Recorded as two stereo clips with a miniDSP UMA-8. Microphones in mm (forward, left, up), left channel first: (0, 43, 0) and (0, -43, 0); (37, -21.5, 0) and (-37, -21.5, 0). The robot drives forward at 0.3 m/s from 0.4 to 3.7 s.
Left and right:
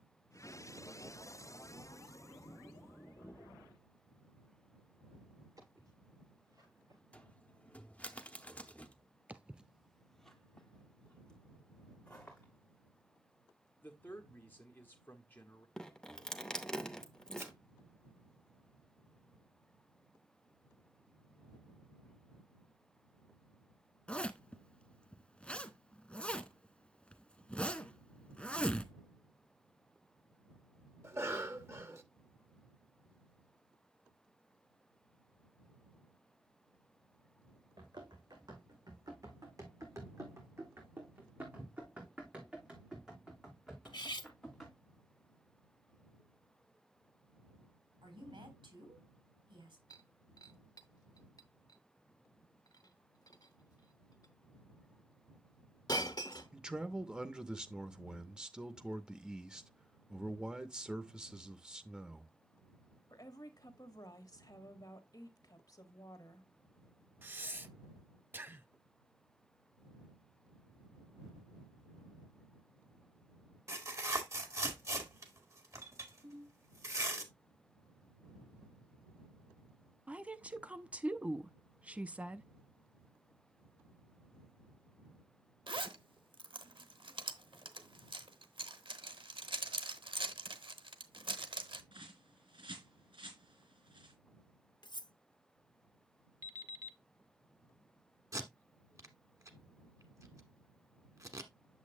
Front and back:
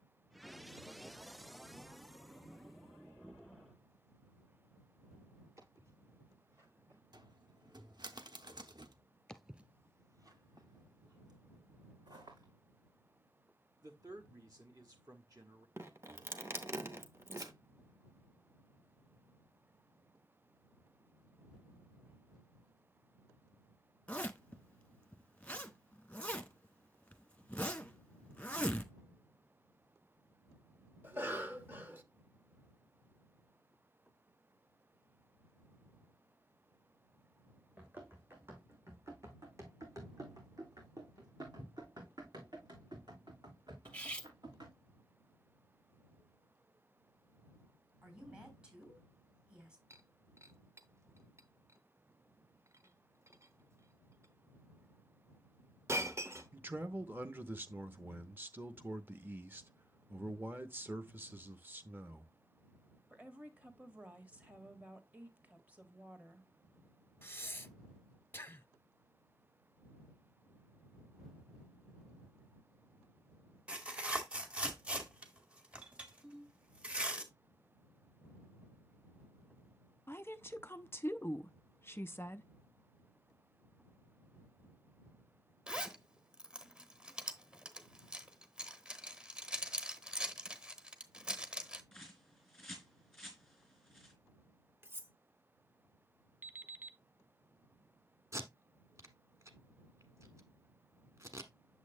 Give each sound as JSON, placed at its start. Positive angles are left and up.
{"t": 5.6, "sound": "footsteps", "azimuth_deg": -130, "distance_m": 8.0}
{"t": 7.1, "sound": "a cupboard door", "azimuth_deg": 165, "distance_m": 0.9}
{"t": 9.3, "sound": "footsteps", "azimuth_deg": -60, "distance_m": 0.6}
{"t": 13.8, "sound": "a man speaking", "azimuth_deg": 155, "distance_m": 1.1}
{"t": 15.8, "sound": "dripping", "azimuth_deg": 165, "distance_m": 1.0}
{"t": 17.4, "sound": "a thud", "azimuth_deg": -150, "distance_m": 1.3}
{"t": 24.1, "sound": "a zipper", "azimuth_deg": 35, "distance_m": 0.8}
{"t": 31.0, "sound": "a cough", "azimuth_deg": -130, "distance_m": 1.0}
{"t": 37.8, "sound": "running footsteps", "azimuth_deg": -115, "distance_m": 3.0}
{"t": 43.9, "sound": "cutlery clinking", "azimuth_deg": 70, "distance_m": 0.7}
{"t": 48.0, "sound": "a woman speaking", "azimuth_deg": -105, "distance_m": 4.5}
{"t": 49.9, "sound": "breaking glass", "azimuth_deg": 130, "distance_m": 0.9}
{"t": 56.5, "sound": "a man speaking", "azimuth_deg": -155, "distance_m": 0.8}
{"t": 63.1, "sound": "a woman speaking", "azimuth_deg": 115, "distance_m": 1.4}
{"t": 67.2, "sound": "breathing", "azimuth_deg": -40, "distance_m": 0.5}
{"t": 73.7, "sound": "tearing paper", "azimuth_deg": -115, "distance_m": 1.4}
{"t": 76.2, "sound": "a ringtone", "azimuth_deg": -95, "distance_m": 3.5}
{"t": 80.1, "sound": "a woman speaking", "azimuth_deg": -30, "distance_m": 0.6}
{"t": 85.7, "sound": "a zipper", "azimuth_deg": -100, "distance_m": 1.0}
{"t": 91.9, "sound": "a bird", "azimuth_deg": -90, "distance_m": 3.5}
{"t": 94.8, "sound": "cutlery clinking", "azimuth_deg": 120, "distance_m": 0.5}
{"t": 96.4, "sound": "an alarm clock", "azimuth_deg": -120, "distance_m": 0.6}
{"t": 98.3, "sound": "tape being pulled", "azimuth_deg": -135, "distance_m": 1.1}